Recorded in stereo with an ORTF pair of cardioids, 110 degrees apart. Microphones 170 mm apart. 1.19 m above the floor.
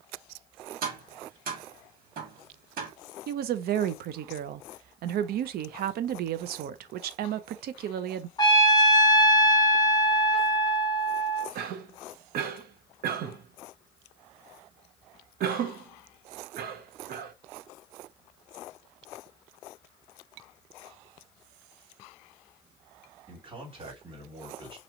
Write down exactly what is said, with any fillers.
He was a very pretty girl, and her beauty happened to be of a sort which Emma particularly ad- In contact metamorphised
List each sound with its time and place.
0.8 s tapping: 60° right, 2 m
3.3 s a woman speaking: 65° right, 0.6 m
8.4 s a trumpet: 25° left, 1.2 m
11.6 s a cough: 65° right, 1.0 m
23.3 s a man speaking: 25° right, 2 m